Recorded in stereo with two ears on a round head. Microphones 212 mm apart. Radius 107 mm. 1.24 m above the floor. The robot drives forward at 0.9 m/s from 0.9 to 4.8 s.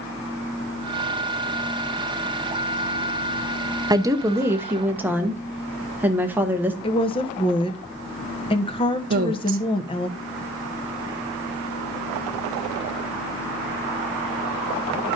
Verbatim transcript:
I do believe, he went on, and my father listened. It was of wood and carved Boat. to resemble an elephant.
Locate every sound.
3.9 s a woman speaking: 15° right (ahead or behind), 0.6 m; by 6.7 s 10° right (ahead or behind), 1.4 m
6.8 s a woman speaking: 20° left (ahead or behind), 1.0 m
9.1 s a woman speaking: 40° right (ahead or behind), 0.7 m